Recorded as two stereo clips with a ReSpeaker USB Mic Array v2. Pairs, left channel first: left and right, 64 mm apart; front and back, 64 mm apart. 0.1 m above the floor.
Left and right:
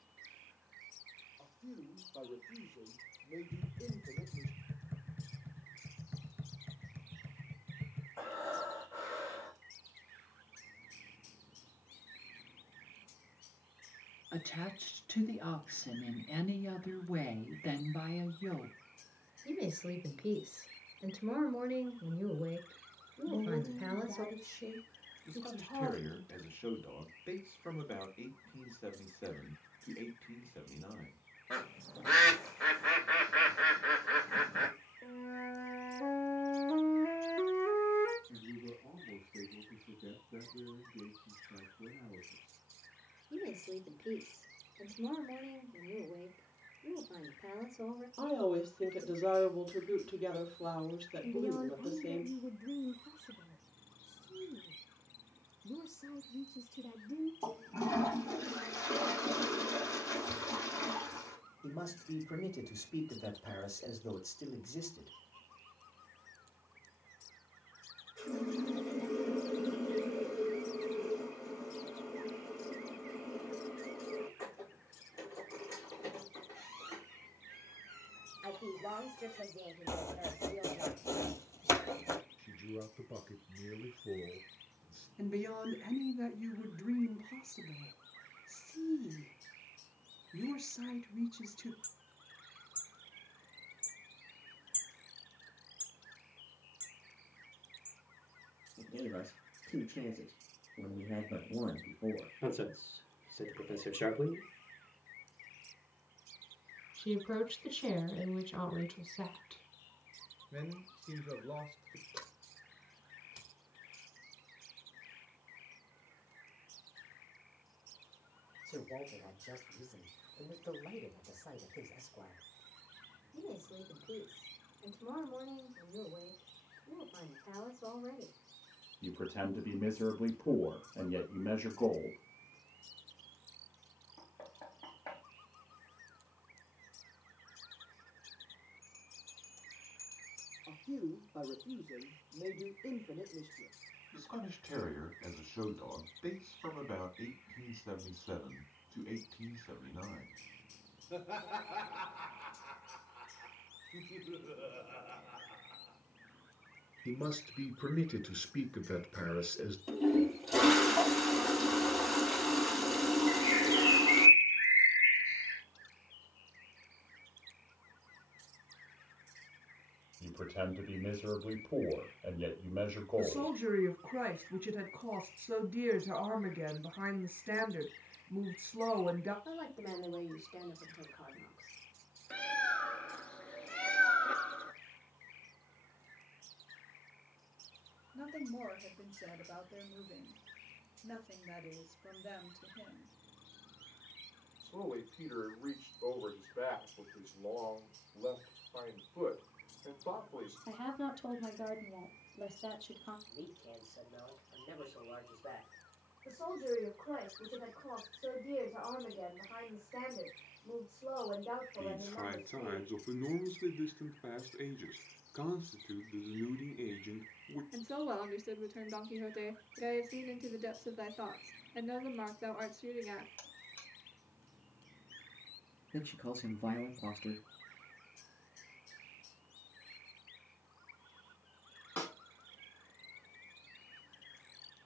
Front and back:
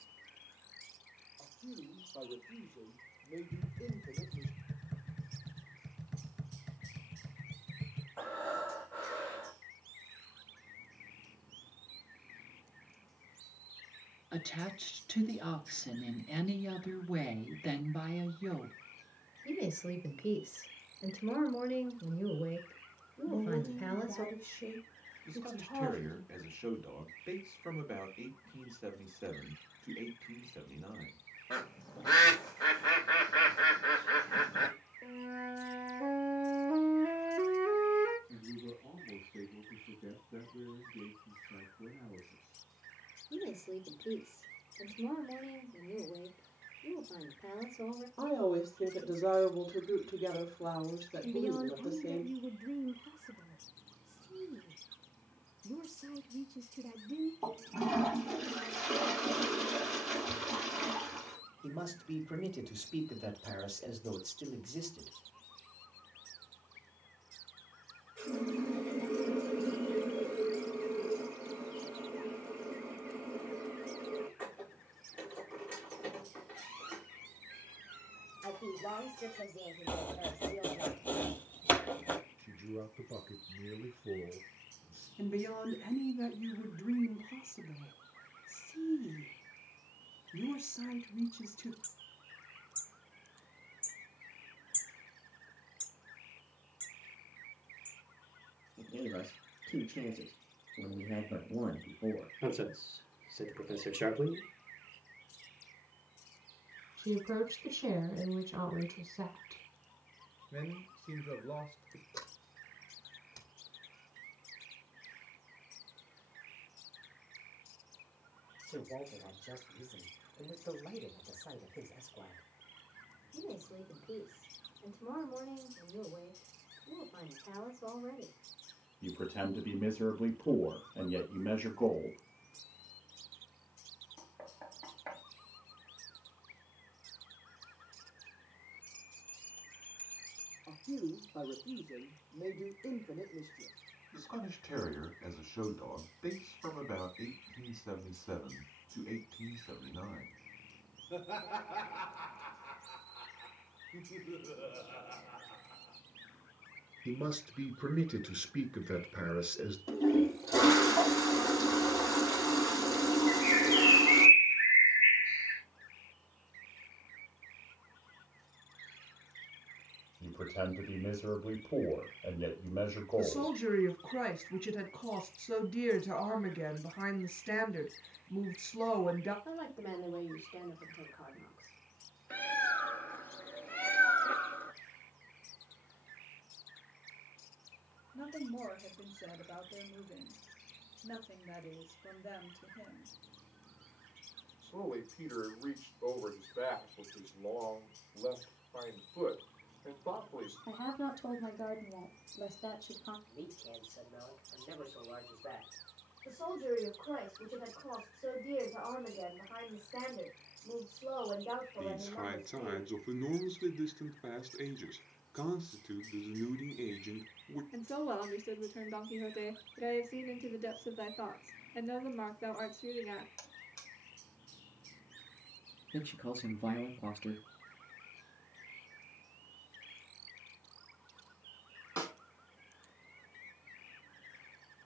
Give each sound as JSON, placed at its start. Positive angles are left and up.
{"t": 1.4, "sound": "a man speaking", "azimuth_deg": 75, "distance_m": 4.5}
{"t": 3.5, "sound": "tapping", "azimuth_deg": -100, "distance_m": 1.2}
{"t": 8.2, "sound": "breathing", "azimuth_deg": 55, "distance_m": 6.0}
{"t": 14.3, "sound": "a woman speaking", "azimuth_deg": 75, "distance_m": 1.8}
{"t": 19.4, "sound": "a woman speaking", "azimuth_deg": -30, "distance_m": 1.7}
{"t": 23.3, "sound": "a woman speaking", "azimuth_deg": 55, "distance_m": 4.5}
{"t": 25.2, "sound": "a man speaking", "azimuth_deg": 120, "distance_m": 2.0}
{"t": 31.5, "sound": "a bird", "azimuth_deg": 20, "distance_m": 3.0}
{"t": 35.0, "sound": "a flute", "azimuth_deg": 125, "distance_m": 0.9}
{"t": 38.3, "sound": "a man speaking", "azimuth_deg": 60, "distance_m": 6.5}
{"t": 43.3, "sound": "a woman speaking", "azimuth_deg": -5, "distance_m": 2.5}
{"t": 48.2, "sound": "a woman speaking", "azimuth_deg": 20, "distance_m": 3.0}
{"t": 51.2, "sound": "a woman speaking", "azimuth_deg": 90, "distance_m": 2.5}
{"t": 57.4, "sound": "a toilet flushing", "azimuth_deg": 90, "distance_m": 3.0}
{"t": 61.6, "sound": "a man speaking", "azimuth_deg": 100, "distance_m": 3.0}
{"t": 68.2, "sound": "a running tap", "azimuth_deg": 75, "distance_m": 3.5}
{"t": 74.4, "sound": "a squeak", "azimuth_deg": 70, "distance_m": 5.5}
{"t": 78.4, "sound": "a woman speaking", "azimuth_deg": -10, "distance_m": 1.9}
{"t": 79.9, "sound": "chopping", "azimuth_deg": 55, "distance_m": 0.8}
{"t": 82.4, "sound": "a man speaking", "azimuth_deg": 170, "distance_m": 1.2}
{"t": 85.2, "sound": "a woman speaking", "azimuth_deg": 10, "distance_m": 1.9}
{"t": 91.8, "sound": "hammering", "azimuth_deg": -45, "distance_m": 1.1}
{"t": 98.8, "sound": "a man speaking", "azimuth_deg": 60, "distance_m": 1.8}
{"t": 102.4, "sound": "a man speaking", "azimuth_deg": 120, "distance_m": 1.8}
{"t": 107.0, "sound": "a woman speaking", "azimuth_deg": 155, "distance_m": 2.5}
{"t": 110.5, "sound": "a man speaking", "azimuth_deg": -30, "distance_m": 1.4}
{"t": 112.1, "sound": "a sliding door", "azimuth_deg": -15, "distance_m": 2.0}
{"t": 118.7, "sound": "a man speaking", "azimuth_deg": 50, "distance_m": 5.0}
{"t": 123.3, "sound": "a woman speaking", "azimuth_deg": 45, "distance_m": 5.5}
{"t": 129.0, "sound": "a man speaking", "azimuth_deg": 60, "distance_m": 2.0}
{"t": 134.2, "sound": "knocking", "azimuth_deg": 85, "distance_m": 3.0}
{"t": 138.8, "sound": "a bell", "azimuth_deg": 65, "distance_m": 3.0}
{"t": 140.7, "sound": "a man speaking", "azimuth_deg": 30, "distance_m": 3.0}
{"t": 144.1, "sound": "a man speaking", "azimuth_deg": 25, "distance_m": 4.5}
{"t": 151.1, "sound": "laughter", "azimuth_deg": 35, "distance_m": 2.5}
{"t": 157.1, "sound": "a man speaking", "azimuth_deg": 135, "distance_m": 1.5}
{"t": 159.9, "sound": "a toilet flushing", "azimuth_deg": 5, "distance_m": 3.0}
{"t": 163.3, "sound": "a bird", "azimuth_deg": 55, "distance_m": 3.5}
{"t": 170.2, "sound": "a man speaking", "azimuth_deg": -20, "distance_m": 2.5}
{"t": 173.2, "sound": "a woman speaking", "azimuth_deg": -60, "distance_m": 1.4}
{"t": 179.4, "sound": "a woman speaking", "azimuth_deg": 55, "distance_m": 4.0}
{"t": 182.3, "sound": "a bird", "azimuth_deg": 35, "distance_m": 0.7}
{"t": 188.1, "sound": "a woman speaking", "azimuth_deg": 10, "distance_m": 2.5}
{"t": 194.6, "sound": "a man speaking", "azimuth_deg": 45, "distance_m": 6.5}
{"t": 200.7, "sound": "a woman speaking", "azimuth_deg": 10, "distance_m": 2.5}
{"t": 203.3, "sound": "a man speaking", "azimuth_deg": 50, "distance_m": 6.5}
{"t": 206.2, "sound": "a woman speaking", "azimuth_deg": 40, "distance_m": 6.0}
{"t": 211.8, "sound": "a man speaking", "azimuth_deg": 105, "distance_m": 1.4}
{"t": 217.7, "sound": "a woman speaking", "azimuth_deg": -15, "distance_m": 1.5}
{"t": 223.4, "sound": "a buzzer", "azimuth_deg": 30, "distance_m": 1.5}
{"t": 225.9, "sound": "a man speaking", "azimuth_deg": 45, "distance_m": 1.7}
{"t": 232.0, "sound": "a snare drum", "azimuth_deg": 35, "distance_m": 3.5}